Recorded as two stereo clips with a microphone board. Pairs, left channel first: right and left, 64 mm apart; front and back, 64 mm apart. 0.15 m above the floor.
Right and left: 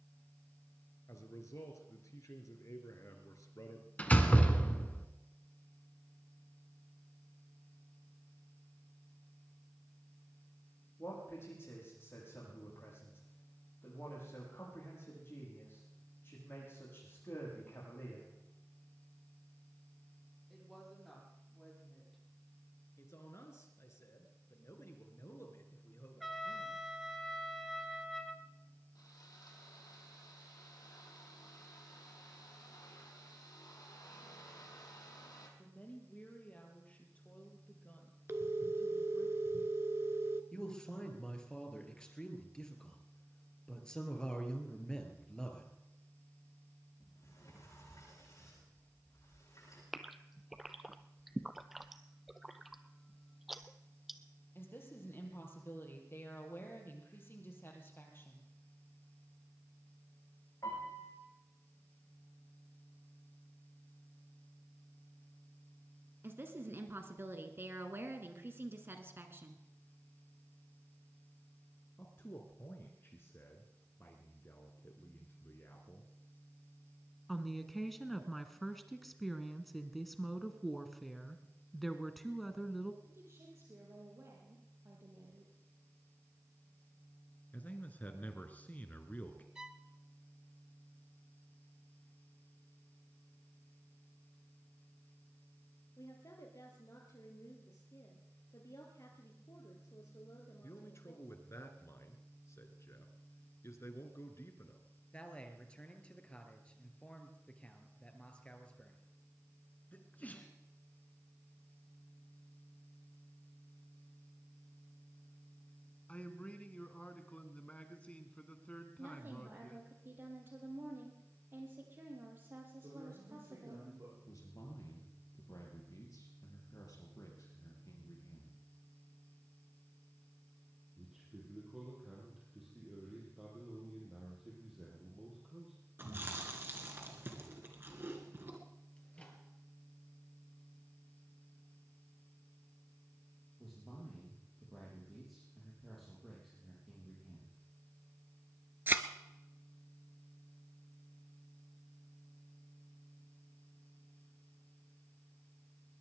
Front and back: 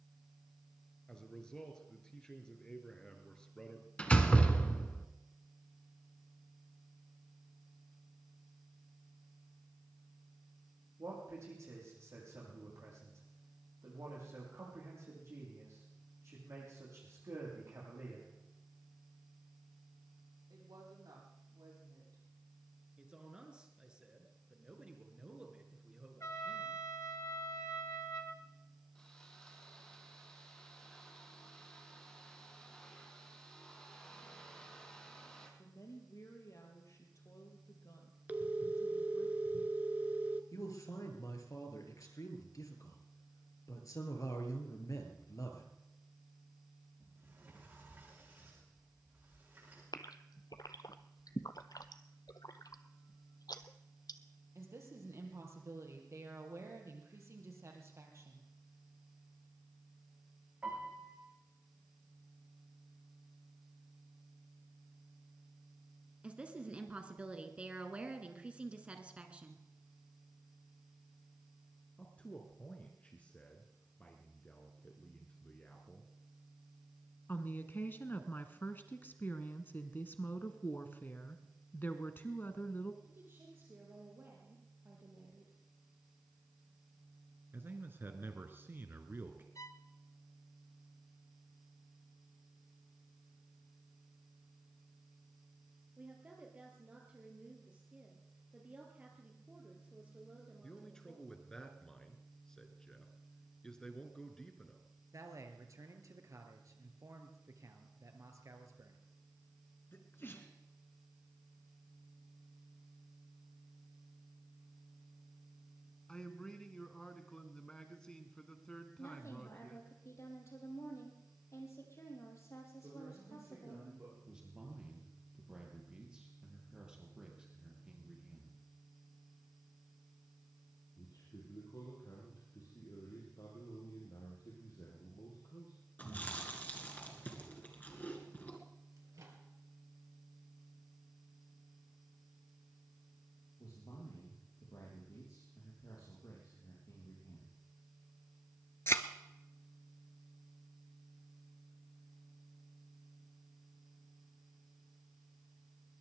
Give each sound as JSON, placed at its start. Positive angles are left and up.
{"t": 1.1, "sound": "a man speaking", "azimuth_deg": -75, "distance_m": 2.0}
{"t": 4.0, "sound": "a door slam", "azimuth_deg": -50, "distance_m": 1.2}
{"t": 11.0, "sound": "a man speaking", "azimuth_deg": -140, "distance_m": 6.5}
{"t": 20.5, "sound": "a woman speaking", "azimuth_deg": -175, "distance_m": 7.0}
{"t": 23.0, "sound": "a man speaking", "azimuth_deg": -110, "distance_m": 2.5}
{"t": 26.2, "sound": "a trumpet", "azimuth_deg": 0, "distance_m": 1.7}
{"t": 28.9, "sound": "sawing", "azimuth_deg": -80, "distance_m": 3.0}
{"t": 35.6, "sound": "a woman speaking", "azimuth_deg": -25, "distance_m": 4.0}
{"t": 38.3, "sound": "a phone ringing", "azimuth_deg": 125, "distance_m": 1.1}
{"t": 40.5, "sound": "a man speaking", "azimuth_deg": -15, "distance_m": 2.5}
{"t": 47.0, "sound": "a sliding door", "azimuth_deg": -120, "distance_m": 9.0}
{"t": 49.9, "sound": "a gasp", "azimuth_deg": 5, "distance_m": 0.8}
{"t": 54.5, "sound": "a woman speaking", "azimuth_deg": -140, "distance_m": 3.5}
{"t": 60.6, "sound": "a piano", "azimuth_deg": -110, "distance_m": 5.5}
{"t": 66.2, "sound": "a woman speaking", "azimuth_deg": 120, "distance_m": 1.7}
{"t": 72.0, "sound": "a man speaking", "azimuth_deg": -60, "distance_m": 1.6}
{"t": 77.3, "sound": "a woman speaking", "azimuth_deg": 0, "distance_m": 1.2}
{"t": 83.0, "sound": "a woman speaking", "azimuth_deg": 130, "distance_m": 4.5}
{"t": 87.5, "sound": "a man speaking", "azimuth_deg": -145, "distance_m": 1.5}
{"t": 89.5, "sound": "a violin", "azimuth_deg": 10, "distance_m": 0.5}
{"t": 96.0, "sound": "a woman speaking", "azimuth_deg": -115, "distance_m": 2.5}
{"t": 100.6, "sound": "a man speaking", "azimuth_deg": -75, "distance_m": 2.0}
{"t": 105.1, "sound": "a man speaking", "azimuth_deg": -160, "distance_m": 2.5}
{"t": 109.9, "sound": "a sneeze", "azimuth_deg": -35, "distance_m": 2.0}
{"t": 116.1, "sound": "a man speaking", "azimuth_deg": -60, "distance_m": 1.4}
{"t": 119.0, "sound": "a woman speaking", "azimuth_deg": 35, "distance_m": 5.0}
{"t": 122.8, "sound": "a man speaking", "azimuth_deg": 130, "distance_m": 9.5}
{"t": 124.3, "sound": "a man speaking", "azimuth_deg": -105, "distance_m": 3.5}
{"t": 131.0, "sound": "a man speaking", "azimuth_deg": 5, "distance_m": 4.0}
{"t": 136.0, "sound": "chewing", "azimuth_deg": 55, "distance_m": 2.5}
{"t": 139.0, "sound": "a microwave", "azimuth_deg": -160, "distance_m": 3.0}
{"t": 143.6, "sound": "a man speaking", "azimuth_deg": 0, "distance_m": 4.5}
{"t": 148.9, "sound": "a thud", "azimuth_deg": 40, "distance_m": 0.8}